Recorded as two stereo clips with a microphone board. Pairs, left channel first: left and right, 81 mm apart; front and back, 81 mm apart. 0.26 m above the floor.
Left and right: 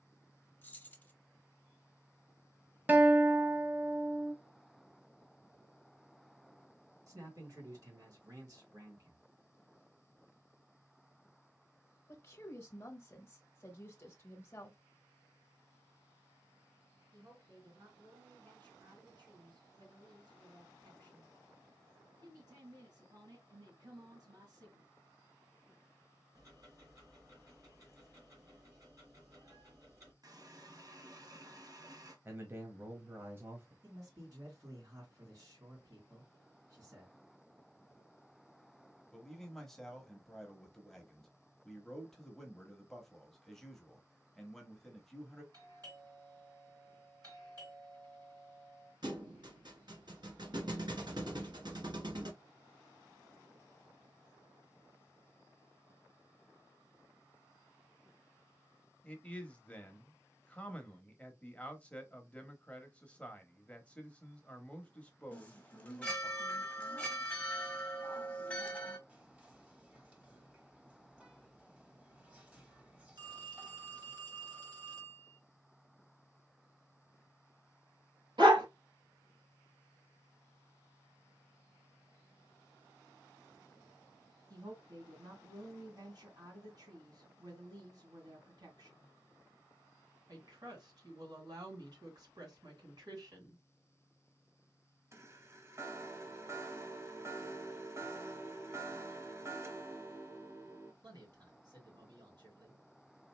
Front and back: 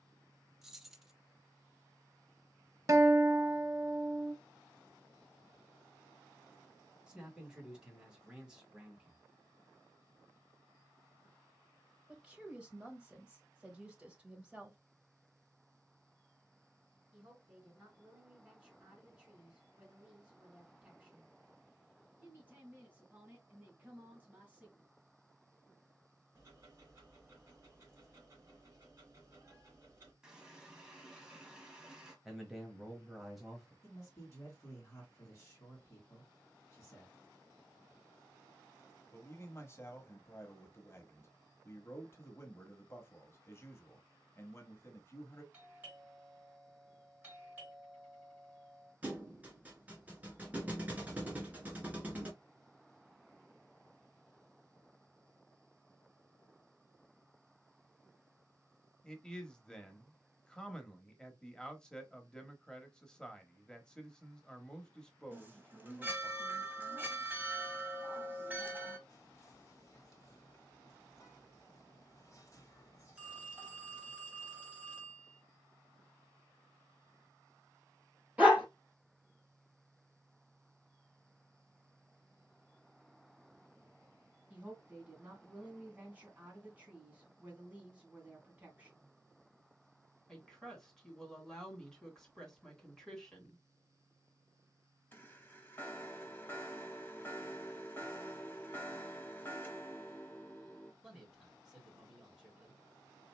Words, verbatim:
Snap introduced him as Rance Rankin. "What curious nonsense," said Eustace to himself. He hoped they would not willingly venture out of the trees where the leaves were left half-shut. "Give me ten minutes upon it, and then come on to my signal." And Madame rolled her eyes often. "It must be dreadfully hot for the shore people," she said. But leaving my saddle and bridle with the wagons, we rode to the windward of the buffaloes, as usual, and when within a few hundred... It is, then, commonly at the outset of democratic society that citizens are most disposed to revile. He hoped they did not willingly venture out of the trees where the leaves were their protection. "I trust you will allow me to express my contrition." "Plenty of time," said the Babillon cheerfully.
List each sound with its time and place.
0.6 s keys jangling: 105° left, 0.6 m
2.9 s a guitar: 150° right, 0.8 m
7.1 s a man speaking: 105° right, 2 m
12.1 s a woman speaking: 115° left, 1.0 m
17.1 s a woman speaking: 110° right, 3.5 m
22.2 s a woman speaking: 115° right, 2.5 m
26.4 s ticking: 130° right, 3 m
30.2 s a running tap: 105° right, 1.3 m
32.2 s a man speaking: 95° right, 1.0 m
33.8 s a man speaking: 50° right, 2 m
39.1 s a man speaking: 10° left, 1.0 m
45.5 s a doorbell: 115° right, 3.5 m
49.0 s a thud: 110° right, 1.8 m
59.0 s a man speaking: 60° left, 0.9 m
65.3 s a chime: 145° left, 1.3 m
69.1 s whispering: 20° right, 1.4 m
73.2 s a phone ringing: 110° right, 1.9 m
78.4 s a dog barking: 110° right, 2.5 m
84.5 s a woman speaking: 115° right, 2.5 m
90.3 s a woman speaking: 85° right, 2.5 m
95.1 s a chime: 55° right, 1.0 m
101.0 s a man speaking: 100° right, 3 m